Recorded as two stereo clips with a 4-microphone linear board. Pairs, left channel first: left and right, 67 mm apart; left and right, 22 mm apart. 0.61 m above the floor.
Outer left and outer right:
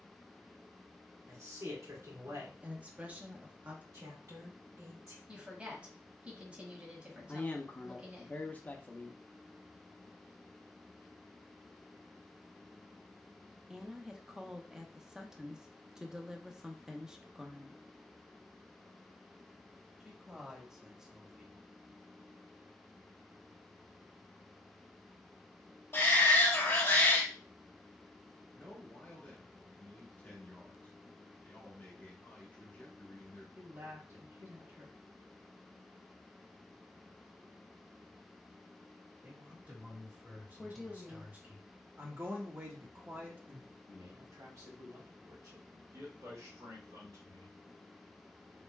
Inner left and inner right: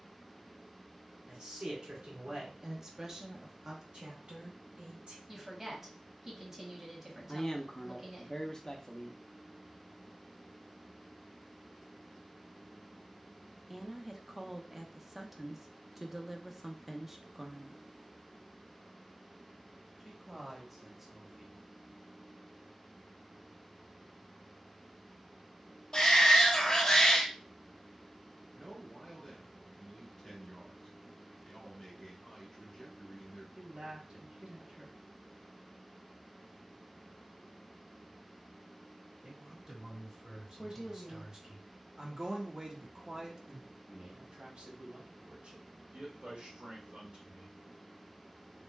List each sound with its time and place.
1.3 s a man speaking: 50° right (ahead or behind), 2.0 m
2.6 s a woman speaking: 25° right (ahead or behind), 0.6 m
3.9 s a woman speaking: 60° right (ahead or behind), 2 m
5.3 s a woman speaking: 20° right (ahead or behind), 1.1 m
7.3 s a man speaking: 25° left (ahead or behind), 0.6 m
13.7 s a woman speaking: 10° right (ahead or behind), 0.5 m
20.0 s a man speaking: 10° right (ahead or behind), 0.8 m
25.9 s a shout: 35° left (ahead or behind), 1.2 m
28.6 s a man speaking: 25° left (ahead or behind), 1.3 m
33.5 s a woman speaking: 45° right (ahead or behind), 1.5 m
39.2 s a man speaking: 30° right (ahead or behind), 1.7 m
40.6 s a woman speaking: 5° left (ahead or behind), 0.8 m
42.0 s a man speaking: 35° right (ahead or behind), 0.9 m
43.9 s a man speaking: 60° right (ahead or behind), 1.5 m
45.9 s a man speaking: 50° right (ahead or behind), 1.9 m